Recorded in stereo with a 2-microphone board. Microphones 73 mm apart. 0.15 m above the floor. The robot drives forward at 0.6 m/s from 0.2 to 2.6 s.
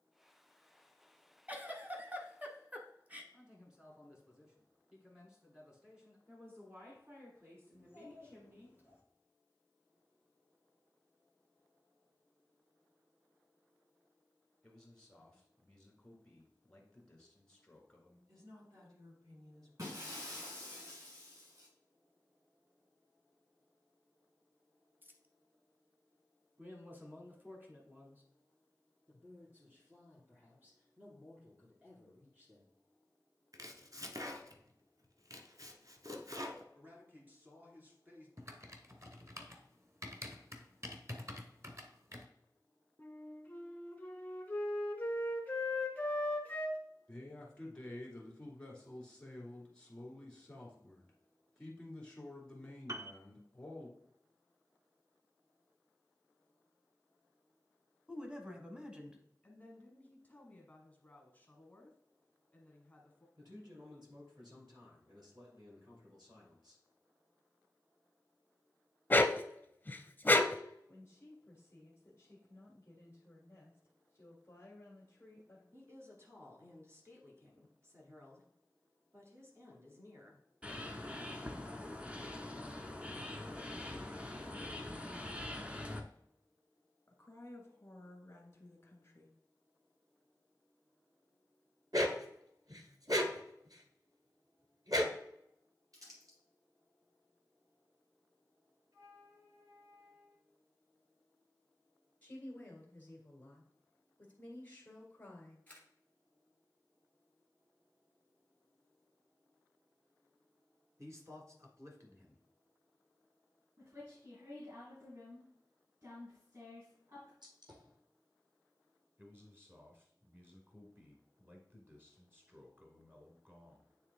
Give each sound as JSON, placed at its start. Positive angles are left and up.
{"t": 1.5, "sound": "a giggle", "side_deg": -20, "distance_m": 0.8}
{"t": 3.3, "sound": "a man speaking", "side_deg": -10, "distance_m": 2.0}
{"t": 6.3, "sound": "a woman speaking", "side_deg": -35, "distance_m": 1.6}
{"t": 7.7, "sound": "a child speaking", "side_deg": -25, "distance_m": 1.7}
{"t": 14.6, "sound": "a man speaking", "side_deg": 10, "distance_m": 2.0}
{"t": 18.3, "sound": "a woman speaking", "side_deg": -60, "distance_m": 3.5}
{"t": 19.8, "sound": "breaking glass", "side_deg": -60, "distance_m": 3.0}
{"t": 25.0, "sound": "a dropped coin", "side_deg": -30, "distance_m": 0.7}
{"t": 26.6, "sound": "a man speaking", "side_deg": -25, "distance_m": 1.7}
{"t": 29.1, "sound": "a man speaking", "side_deg": -20, "distance_m": 2.0}
{"t": 33.5, "sound": "chopping", "side_deg": -55, "distance_m": 0.7}
{"t": 36.8, "sound": "a man speaking", "side_deg": -25, "distance_m": 2.0}
{"t": 38.4, "sound": "typing on a keyboard", "side_deg": -40, "distance_m": 0.9}
{"t": 43.0, "sound": "a flute", "side_deg": 20, "distance_m": 0.9}
{"t": 47.1, "sound": "a man speaking", "side_deg": 15, "distance_m": 2.0}
{"t": 52.9, "sound": "a piano", "side_deg": -50, "distance_m": 0.5}
{"t": 58.1, "sound": "a man speaking", "side_deg": -15, "distance_m": 1.0}
{"t": 59.4, "sound": "a woman speaking", "side_deg": 20, "distance_m": 1.3}
{"t": 63.4, "sound": "a man speaking", "side_deg": -65, "distance_m": 3.0}
{"t": 69.1, "sound": "a dog barking", "side_deg": 25, "distance_m": 0.5}
{"t": 70.9, "sound": "a woman speaking", "side_deg": 25, "distance_m": 1.9}
{"t": 75.7, "sound": "a woman speaking", "side_deg": -40, "distance_m": 2.0}
{"t": 80.6, "sound": "a bird", "side_deg": -20, "distance_m": 0.7}
{"t": 87.1, "sound": "a woman speaking", "side_deg": 30, "distance_m": 1.6}
{"t": 91.9, "sound": "a dog barking", "side_deg": -60, "distance_m": 0.9}
{"t": 95.9, "sound": "crumpling", "side_deg": -55, "distance_m": 2.5}
{"t": 98.9, "sound": "a flute", "side_deg": -50, "distance_m": 2.5}
{"t": 102.2, "sound": "a woman speaking", "side_deg": 20, "distance_m": 2.0}
{"t": 105.7, "sound": "a camera shutter", "side_deg": 20, "distance_m": 1.7}
{"t": 111.0, "sound": "a man speaking", "side_deg": -45, "distance_m": 1.6}
{"t": 113.8, "sound": "a woman speaking", "side_deg": -45, "distance_m": 2.5}
{"t": 117.4, "sound": "a gunshot", "side_deg": -85, "distance_m": 1.3}
{"t": 119.2, "sound": "a man speaking", "side_deg": -30, "distance_m": 1.2}